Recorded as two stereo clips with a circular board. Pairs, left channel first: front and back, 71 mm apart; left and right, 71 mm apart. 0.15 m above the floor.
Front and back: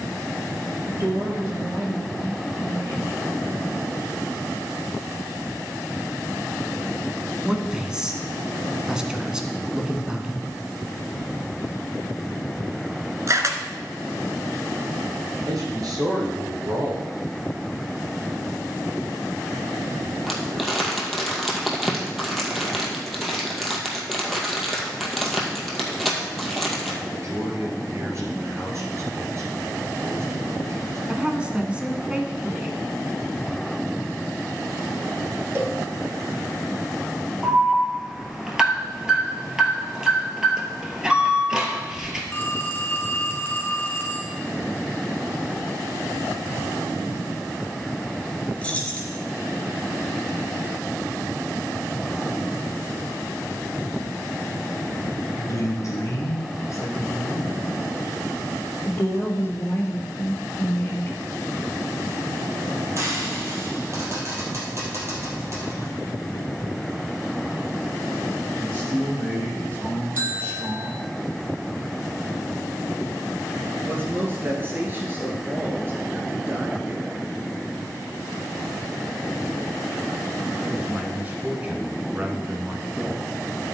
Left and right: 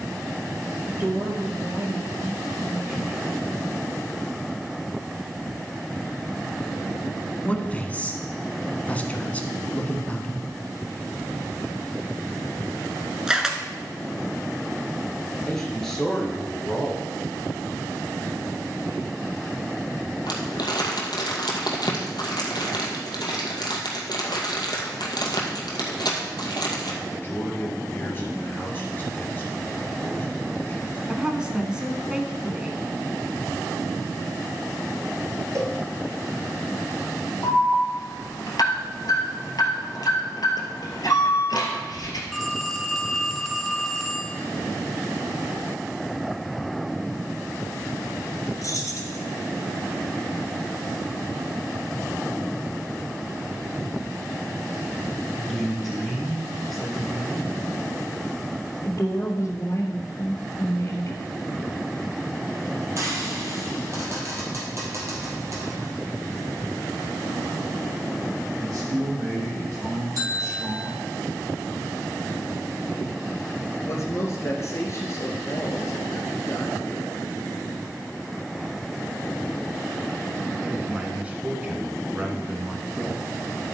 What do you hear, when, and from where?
0.9 s a woman speaking: 140° right, 4.5 m
7.5 s a man speaking: 115° left, 1.2 m
13.3 s a camera shutter: 170° right, 1.3 m
15.5 s a man speaking: 175° left, 3 m
20.3 s crumpling: 90° left, 2 m
27.0 s a man speaking: 145° left, 2.5 m
31.1 s a woman speaking: 145° right, 1.0 m
35.5 s a cowbell: 130° right, 2 m
37.4 s an alarm: 100° left, 1.8 m
42.3 s a phone ringing: straight ahead, 1.2 m
48.6 s keys jangling: 70° left, 1.9 m
55.4 s a man speaking: straight ahead, 2.5 m
58.9 s a woman speaking: 55° left, 2.5 m
63.0 s frying: 135° right, 3.5 m
68.6 s a man speaking: 130° right, 5 m
70.2 s a bell: 125° right, 5 m
73.8 s a man speaking: 125° left, 2.5 m
80.6 s a man speaking: 140° right, 1.2 m